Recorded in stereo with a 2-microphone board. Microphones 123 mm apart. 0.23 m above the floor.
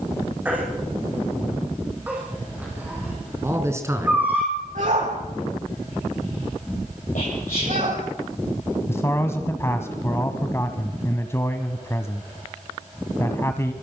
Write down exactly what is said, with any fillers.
All this time, the sorrows of the past were all forgotten in the joy of the present. That happy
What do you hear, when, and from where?
0.5 s a baby crying: 15° right (ahead or behind), 8 m
3.4 s a man speaking: 20° right (ahead or behind), 3 m
4.8 s a shout: 80° right, 9 m
7.2 s whispering: 80° left, 8 m
8.9 s a man speaking: 20° left (ahead or behind), 1.3 m